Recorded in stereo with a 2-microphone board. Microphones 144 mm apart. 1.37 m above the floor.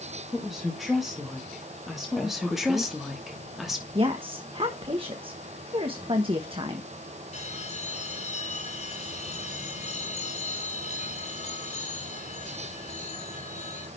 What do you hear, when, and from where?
0.3 s a woman speaking: centre (ahead or behind), 2 m
2.1 s a woman speaking: centre (ahead or behind), 2.5 m
4.0 s a woman speaking: 40° right (ahead or behind), 1.2 m
7.3 s a bell: 55° left (ahead or behind), 6.5 m